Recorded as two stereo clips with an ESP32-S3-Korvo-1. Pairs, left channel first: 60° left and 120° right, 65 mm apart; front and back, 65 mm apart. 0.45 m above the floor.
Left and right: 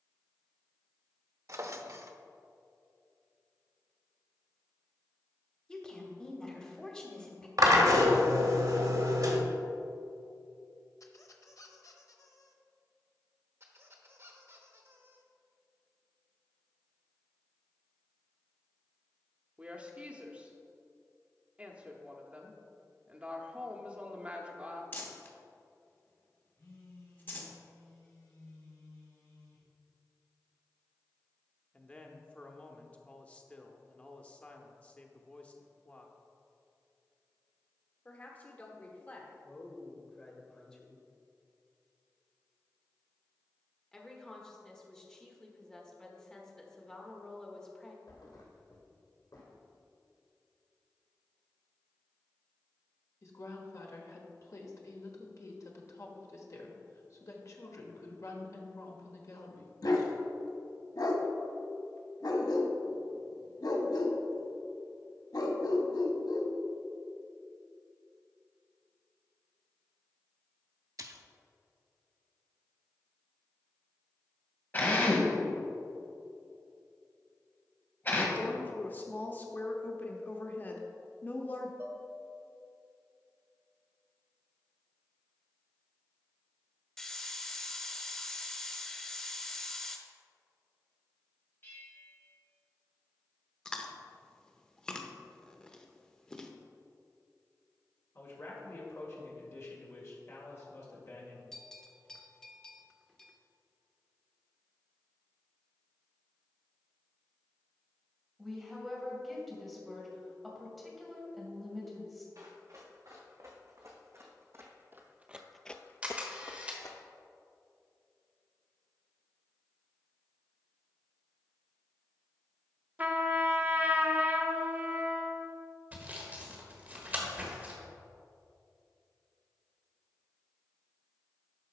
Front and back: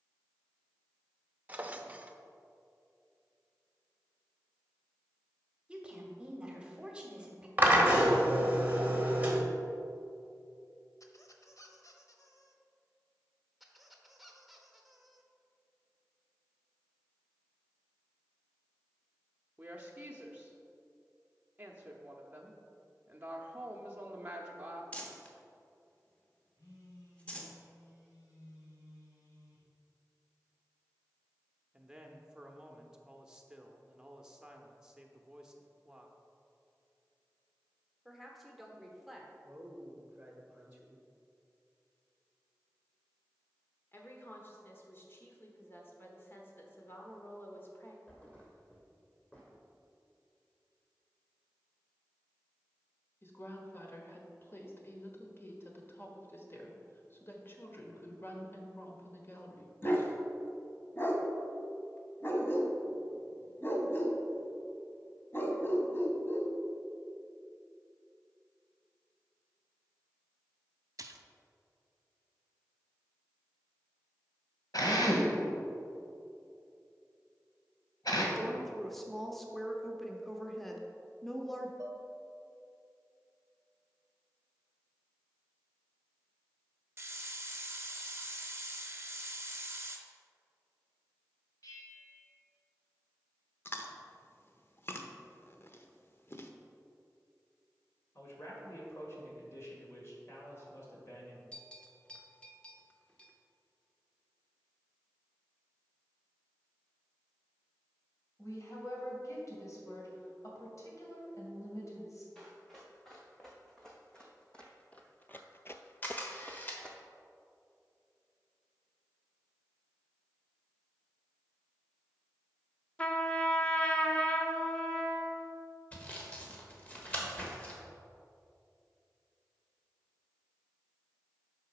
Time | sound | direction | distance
1.5 | a drawer | 120° right | 0.6 m
5.7 | a woman speaking | 125° left | 1.4 m
7.6 | a drill | 120° right | 1.4 m
11.0 | a squeak | 30° left | 0.8 m
13.6 | a squeak | 90° right | 1.0 m
19.6 | a woman speaking | 160° right | 0.8 m
24.9 | crumpling | 50° left | 1.1 m
26.6 | a phone buzzing | 25° left | 2.5 m
31.7 | a man speaking | 110° left | 0.8 m
38.0 | a woman speaking | 90° left | 1.3 m
39.4 | a man speaking | 110° left | 1.1 m
43.9 | a woman speaking | 15° right | 1.4 m
48.1 | a thud | 70° left | 2 m
53.2 | a woman speaking | 40° left | 1.2 m
59.8 | a dog barking | 55° left | 1.0 m
71.0 | a splash | 150° right | 0.6 m
74.7 | a drill | straight ahead | 1.3 m
78.3 | a woman speaking | 80° left | 0.8 m
81.8 | dishes clattering | 160° right | 1.1 m
87.0 | a hiss | 140° left | 0.8 m
91.6 | a bell | 5° left | 2 m
93.7 | chewing | 15° right | 0.7 m
98.2 | a man speaking | 25° left | 2 m
101.5 | a bell | 5° right | 0.9 m
108.4 | a woman speaking | 30° right | 2.5 m
112.3 | running footsteps | 85° right | 3 m
116.0 | a camera shutter | 55° right | 1.1 m
123.0 | a trumpet | 65° right | 0.7 m
125.9 | sawing | 60° right | 1.5 m